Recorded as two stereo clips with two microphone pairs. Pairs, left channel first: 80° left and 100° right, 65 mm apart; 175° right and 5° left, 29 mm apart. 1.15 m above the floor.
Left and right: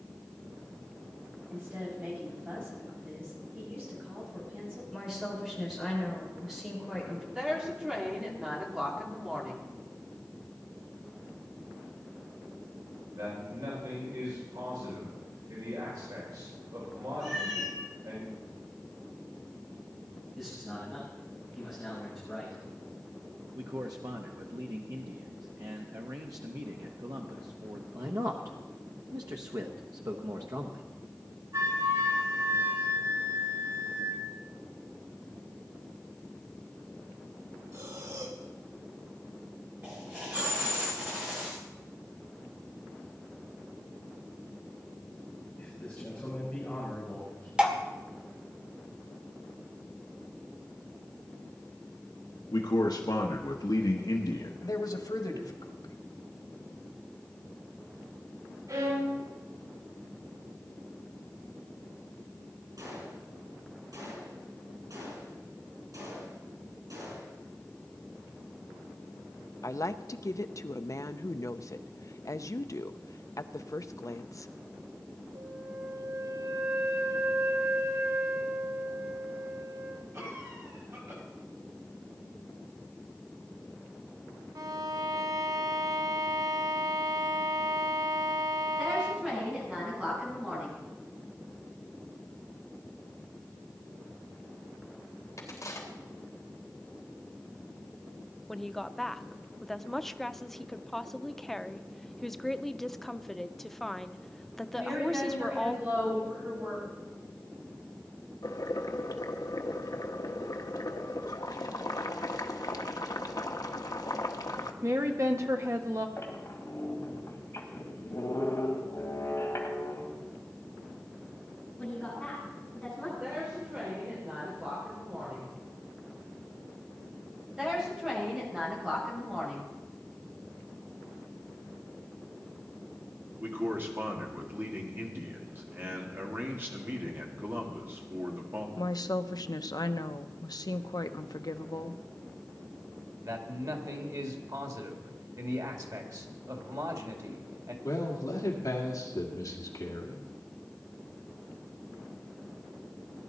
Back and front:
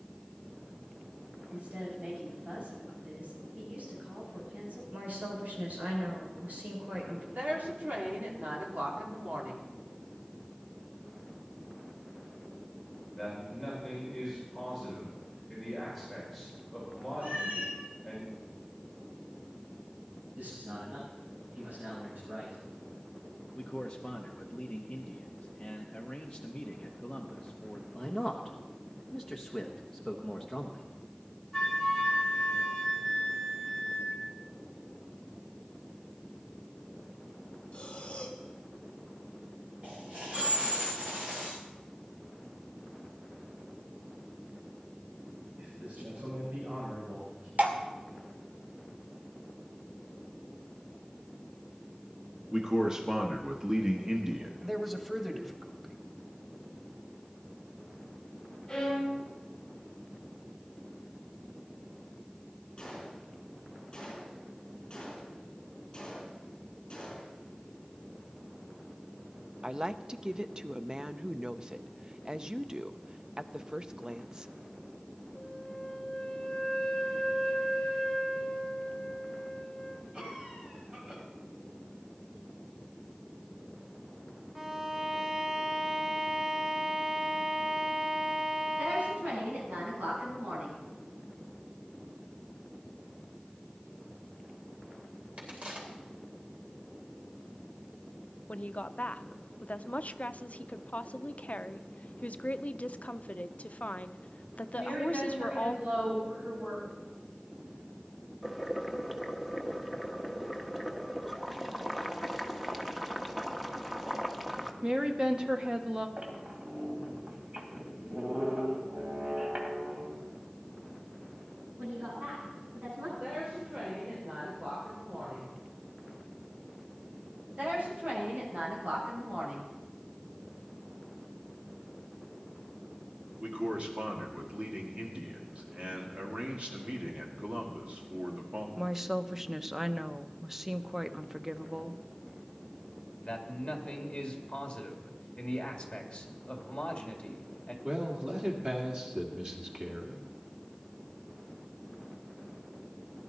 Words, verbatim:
Instead of making a fuss about this, he used to call for pencil. My selfishness, I know, will seem quite important. There's a train at nine o'clock in the morning. That nothing is positive in the aspects of commodity and... This was not enough. He must now learn to write. We corresponded with leading Indians and arranged a meeting at Columbus for... Why not? Mister Swift spoke more strongly. If this gentleman be honorable... We corresponded with leading Indian. There was a further difficulty. I like to give it to a man who knows it, as you do, at the first glance. When he got back, with as much grass as he could possibly carry, he was greatly discomfited to find that the Mary horses were all low over her work. Mary bent her head low. When he got back, with as much... There's the train at nine o'clock in the morning. There's the train at nine o'clock in the morning. We corresponded with leading Indians and arranged a meeting at Columbus for the following. My selfishness, I know, must seem quite unforgivable. That nothing is positive in the aspects of homogeneity and... Well, let it pass, said Missus Carey.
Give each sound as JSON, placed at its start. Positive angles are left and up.
{"t": 1.5, "sound": "a woman speaking", "azimuth_deg": -40, "distance_m": 9.0}
{"t": 4.9, "sound": "a woman speaking", "azimuth_deg": -15, "distance_m": 5.5}
{"t": 7.3, "sound": "a woman speaking", "azimuth_deg": -20, "distance_m": 3.0}
{"t": 13.1, "sound": "a man speaking", "azimuth_deg": -85, "distance_m": 4.5}
{"t": 17.2, "sound": "a cat meowing", "azimuth_deg": -10, "distance_m": 4.0}
{"t": 20.4, "sound": "a man speaking", "azimuth_deg": -10, "distance_m": 6.5}
{"t": 23.6, "sound": "a man speaking", "azimuth_deg": -110, "distance_m": 0.9}
{"t": 27.9, "sound": "a man speaking", "azimuth_deg": -90, "distance_m": 1.2}
{"t": 31.5, "sound": "a flute", "azimuth_deg": -90, "distance_m": 3.5}
{"t": 37.7, "sound": "breathing", "azimuth_deg": -125, "distance_m": 2.0}
{"t": 39.8, "sound": "a dropped coin", "azimuth_deg": -40, "distance_m": 7.5}
{"t": 45.6, "sound": "a man speaking", "azimuth_deg": 10, "distance_m": 5.5}
{"t": 47.6, "sound": "dripping", "azimuth_deg": -25, "distance_m": 2.0}
{"t": 52.5, "sound": "a man speaking", "azimuth_deg": 70, "distance_m": 1.1}
{"t": 54.6, "sound": "a man speaking", "azimuth_deg": 85, "distance_m": 1.9}
{"t": 58.7, "sound": "a violin", "azimuth_deg": -105, "distance_m": 6.0}
{"t": 62.8, "sound": "a gunshot", "azimuth_deg": -115, "distance_m": 5.5}
{"t": 69.6, "sound": "a woman speaking", "azimuth_deg": 65, "distance_m": 0.6}
{"t": 75.3, "sound": "a flute", "azimuth_deg": -105, "distance_m": 5.5}
{"t": 80.1, "sound": "a cough", "azimuth_deg": -50, "distance_m": 6.0}
{"t": 84.5, "sound": "a violin", "azimuth_deg": -80, "distance_m": 0.7}
{"t": 88.8, "sound": "a woman speaking", "azimuth_deg": -25, "distance_m": 8.0}
{"t": 95.4, "sound": "a crack", "azimuth_deg": 45, "distance_m": 3.5}
{"t": 98.5, "sound": "a woman speaking", "azimuth_deg": 170, "distance_m": 0.5}
{"t": 104.8, "sound": "a woman speaking", "azimuth_deg": -40, "distance_m": 9.0}
{"t": 108.4, "sound": "boiling", "azimuth_deg": 85, "distance_m": 0.9}
{"t": 114.8, "sound": "a woman speaking", "azimuth_deg": -55, "distance_m": 1.3}
{"t": 116.2, "sound": "a squeak", "azimuth_deg": 45, "distance_m": 2.0}
{"t": 121.8, "sound": "a woman speaking", "azimuth_deg": 5, "distance_m": 9.0}
{"t": 123.2, "sound": "a woman speaking", "azimuth_deg": -35, "distance_m": 4.5}
{"t": 127.6, "sound": "a woman speaking", "azimuth_deg": -25, "distance_m": 6.5}
{"t": 133.4, "sound": "a man speaking", "azimuth_deg": -40, "distance_m": 2.0}
{"t": 138.8, "sound": "a woman speaking", "azimuth_deg": 80, "distance_m": 0.7}
{"t": 143.2, "sound": "a man speaking", "azimuth_deg": -120, "distance_m": 2.0}
{"t": 147.8, "sound": "a man speaking", "azimuth_deg": 60, "distance_m": 2.5}